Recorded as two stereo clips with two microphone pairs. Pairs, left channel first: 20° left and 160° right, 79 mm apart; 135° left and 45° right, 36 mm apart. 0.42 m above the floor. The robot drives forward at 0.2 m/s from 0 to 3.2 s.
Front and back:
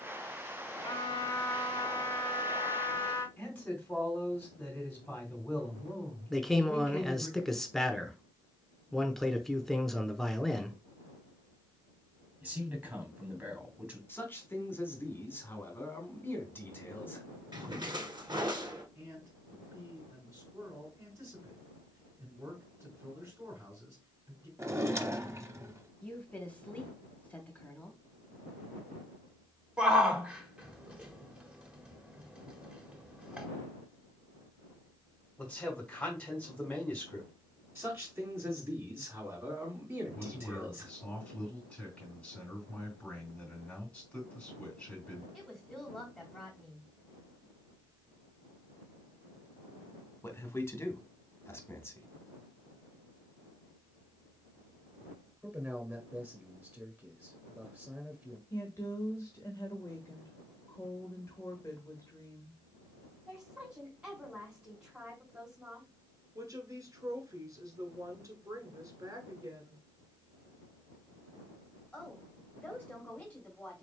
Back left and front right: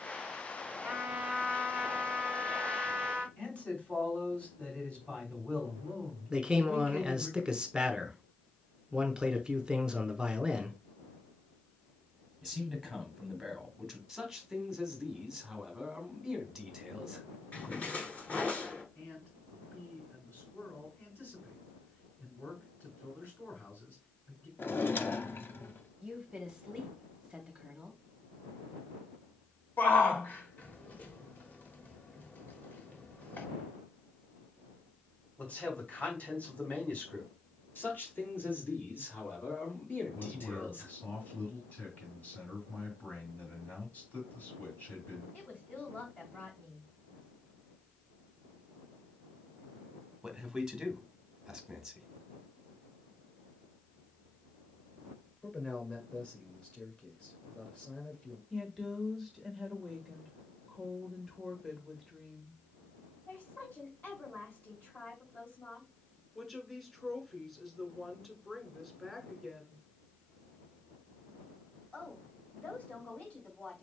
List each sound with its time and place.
0.8 s a trumpet: 10° left, 1.5 m; by 3.3 s 15° left, 1.1 m
3.4 s a man speaking: 85° left, 2.5 m
6.3 s a man speaking: 60° right, 0.8 m
12.4 s a man speaking: 160° right, 1.4 m
14.1 s a man speaking: 25° left, 1.3 m
17.5 s a splash: straight behind, 0.9 m
18.9 s a man speaking: 150° left, 3 m
24.6 s a drawer: 145° left, 0.6 m
26.0 s a woman speaking: 15° left, 0.8 m
29.8 s a shout: 130° left, 1.2 m
35.4 s a man speaking: 90° left, 2.5 m
37.8 s a man speaking: 140° left, 2.5 m
40.1 s a man speaking: 90° left, 2.5 m
45.3 s a woman speaking: 105° left, 2.5 m
50.2 s a man speaking: 20° left, 1.1 m
55.4 s a man speaking: 165° left, 1.2 m
58.5 s a woman speaking: 50° left, 1.0 m
63.3 s a woman speaking: 125° left, 2 m
66.3 s a woman speaking: 150° right, 1.8 m
71.9 s a woman speaking: 90° left, 2.5 m